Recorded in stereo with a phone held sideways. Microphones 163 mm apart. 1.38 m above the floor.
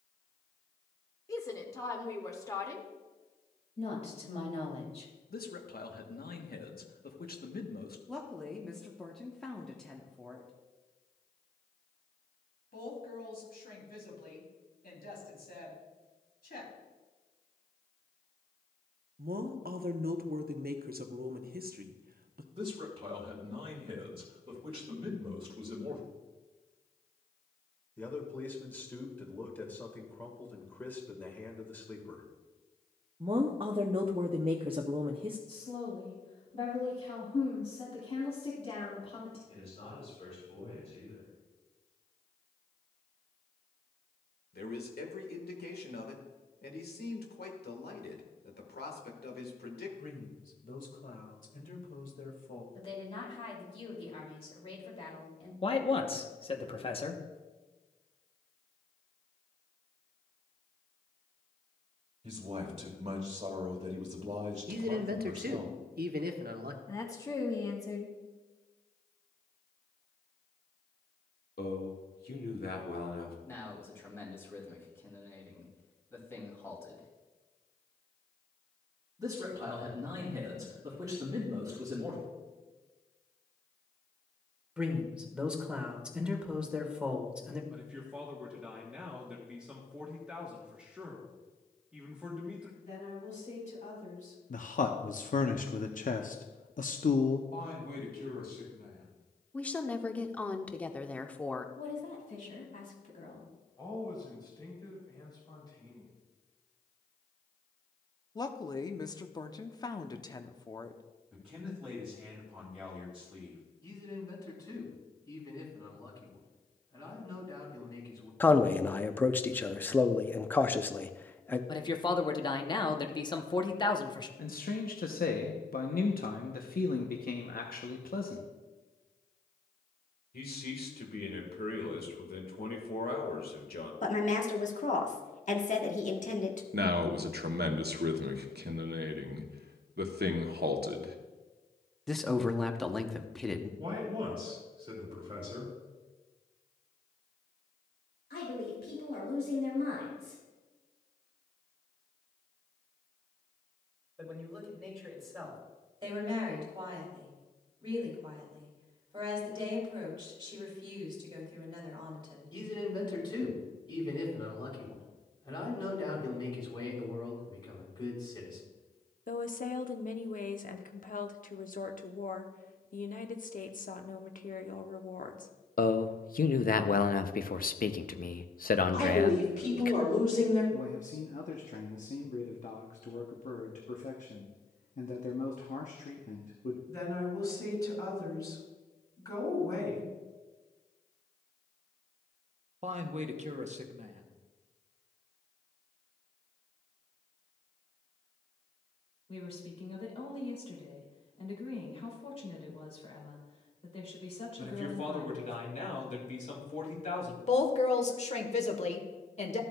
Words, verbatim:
Isn't it time we were starting? Not to my knowledge. This reptile had nine heads, of which the midmost... Luckily, Mister Thornton found a tent for it. Both girls shrank visibly, and Destin said, "Check." Among other noteworthy makers of Roman history, this reptile had nine heads, of which the midmost was immortal. The other policeman stooped and looked at something crumpled and crisp in the hand of the sleeper. Among other noteworthy makers of Roman history... Slowly, Beverly Calhoun set the candlestick down upon the... It is not his first voyage, either. There is every indication of it, and he seemed quite delighted at the prospect of his predict... Rings, those clouds, interposed their fold. But they did not hide the view of the armies arrayed for battle, and... Why at once? Said the professor. His wife took much sorrow that he was obliged to... He's an inventor too, even if an unlucky... That's true, he answered. Oh, you knew that well enough. Now it was a tremendous rhythmic cannonading. The thing halted. This reptile had nine heads, of which the midmost was immortal. Dreams, those clouds, interposed their folds, and their... But if your father were to die now, there'd be some forty thousand for sure. Even for Dimitri. Then I will say to others. The hut was furnished with a chest, a stool. Fine way to cure a sick man. We shall never get on together, therefore. What is that, Fisher? Asked the girl. All was instinctive and spontaneous. Luckily, Mister Thornton found a tent for it. But Kenneth laid his hand upon Galliard's sleeve. He's an inventor too, even if an unlucky one. And I have no doubt he'll make his way. Conway and I approached each other slowly and cautiously. But if your father were to die now, there'd be some forty thousand for sure. And strange to say, by noontime, the feeling became actually pleasant. He ceased to be an imperialist within twenty-four hours of John. But my master was cross, and said that he intended to... Now it was a tremendous rhythmic cannonading. The thing halted. This overlapped a length of pitted. Why at once? Said the professor. I believe people are losing their minds. But when you look at nature itself... They were married quietly, really quietly, for as the day approached, she refused to go through another Oniton. He's an inventor too, even if an unlucky one, and I've no doubt he'll make his way in the world and become a good citizen. Though assailed in many ways and compelled to resort to war, the United States sought no material rewards. Oh, you knew that well enough before speaking to me, said Andrea. I believe people are losing their... I have seen others train the same breed of dogs to work a bird to perfection, and that their most harsh treatment would... Then I will say to others, go away. Fine way to cure a sick man. We were speaking of it only yesterday, and agreeing how fortunate it was for Emma that there should be such a... But if your father were to die now, there'd be some forty thousand. Both girls shrank visibly, and...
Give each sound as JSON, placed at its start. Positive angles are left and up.
{"t": 1.3, "sound": "a woman speaking", "side_deg": 20, "distance_m": 0.9}
{"t": 3.8, "sound": "a woman speaking", "side_deg": 40, "distance_m": 2.0}
{"t": 5.3, "sound": "a man speaking", "side_deg": 70, "distance_m": 1.1}
{"t": 8.1, "sound": "a woman speaking", "side_deg": 5, "distance_m": 0.8}
{"t": 12.7, "sound": "a woman speaking", "side_deg": 75, "distance_m": 3.0}
{"t": 19.2, "sound": "a woman speaking", "side_deg": -65, "distance_m": 0.7}
{"t": 22.5, "sound": "a man speaking", "side_deg": -35, "distance_m": 1.8}
{"t": 28.0, "sound": "a man speaking", "side_deg": 10, "distance_m": 1.6}
{"t": 33.2, "sound": "a woman speaking", "side_deg": -35, "distance_m": 0.6}
{"t": 35.5, "sound": "a woman speaking", "side_deg": 35, "distance_m": 3.0}
{"t": 39.5, "sound": "a man speaking", "side_deg": 40, "distance_m": 3.5}
{"t": 44.5, "sound": "a man speaking", "side_deg": 75, "distance_m": 1.5}
{"t": 50.0, "sound": "a man speaking", "side_deg": 60, "distance_m": 1.7}
{"t": 52.7, "sound": "a woman speaking", "side_deg": 35, "distance_m": 2.5}
{"t": 55.6, "sound": "a man speaking", "side_deg": 35, "distance_m": 0.9}
{"t": 62.2, "sound": "a man speaking", "side_deg": -35, "distance_m": 1.7}
{"t": 64.7, "sound": "a man speaking", "side_deg": -70, "distance_m": 0.8}
{"t": 66.9, "sound": "a woman speaking", "side_deg": 20, "distance_m": 1.3}
{"t": 71.6, "sound": "a man speaking", "side_deg": 75, "distance_m": 1.7}
{"t": 73.5, "sound": "a man speaking", "side_deg": 15, "distance_m": 2.5}
{"t": 79.2, "sound": "a man speaking", "side_deg": -20, "distance_m": 3.0}
{"t": 84.8, "sound": "a man speaking", "side_deg": -5, "distance_m": 1.4}
{"t": 87.7, "sound": "a man speaking", "side_deg": -5, "distance_m": 1.2}
{"t": 92.8, "sound": "a woman speaking", "side_deg": 50, "distance_m": 4.0}
{"t": 94.5, "sound": "a man speaking", "side_deg": 55, "distance_m": 0.6}
{"t": 97.5, "sound": "a woman speaking", "side_deg": 70, "distance_m": 3.5}
{"t": 99.5, "sound": "a woman speaking", "side_deg": 10, "distance_m": 0.6}
{"t": 101.8, "sound": "a woman speaking", "side_deg": 55, "distance_m": 2.5}
{"t": 103.8, "sound": "a man speaking", "side_deg": 25, "distance_m": 3.0}
{"t": 108.3, "sound": "a woman speaking", "side_deg": 25, "distance_m": 0.6}
{"t": 111.3, "sound": "a man speaking", "side_deg": -5, "distance_m": 2.5}
{"t": 113.8, "sound": "a man speaking", "side_deg": 20, "distance_m": 3.5}
{"t": 118.4, "sound": "a man speaking", "side_deg": 10, "distance_m": 0.5}
{"t": 121.7, "sound": "a man speaking", "side_deg": 25, "distance_m": 0.7}
{"t": 124.4, "sound": "a man speaking", "side_deg": 65, "distance_m": 0.8}
{"t": 130.3, "sound": "a man speaking", "side_deg": 70, "distance_m": 1.6}
{"t": 134.0, "sound": "a woman speaking", "side_deg": 50, "distance_m": 1.2}
{"t": 136.7, "sound": "a man speaking", "side_deg": -80, "distance_m": 0.8}
{"t": 142.1, "sound": "a man speaking", "side_deg": 0, "distance_m": 0.7}
{"t": 143.8, "sound": "a man speaking", "side_deg": -35, "distance_m": 2.5}
{"t": 148.3, "sound": "a woman speaking", "side_deg": 85, "distance_m": 3.0}
{"t": 154.2, "sound": "a man speaking", "side_deg": 0, "distance_m": 3.5}
{"t": 156.0, "sound": "a woman speaking", "side_deg": -30, "distance_m": 3.0}
{"t": 162.5, "sound": "a man speaking", "side_deg": 30, "distance_m": 4.5}
{"t": 169.3, "sound": "a woman speaking", "side_deg": 55, "distance_m": 0.8}
{"t": 175.8, "sound": "a man speaking", "side_deg": 60, "distance_m": 0.5}
{"t": 178.9, "sound": "a woman speaking", "side_deg": 55, "distance_m": 4.5}
{"t": 180.7, "sound": "a man speaking", "side_deg": 50, "distance_m": 0.8}
{"t": 186.9, "sound": "a woman speaking", "side_deg": 25, "distance_m": 4.5}
{"t": 192.8, "sound": "a woman speaking", "side_deg": -45, "distance_m": 0.8}
{"t": 199.3, "sound": "a woman speaking", "side_deg": 35, "distance_m": 3.0}
{"t": 204.6, "sound": "a man speaking", "side_deg": 50, "distance_m": 2.5}
{"t": 207.5, "sound": "a woman speaking", "side_deg": 45, "distance_m": 1.1}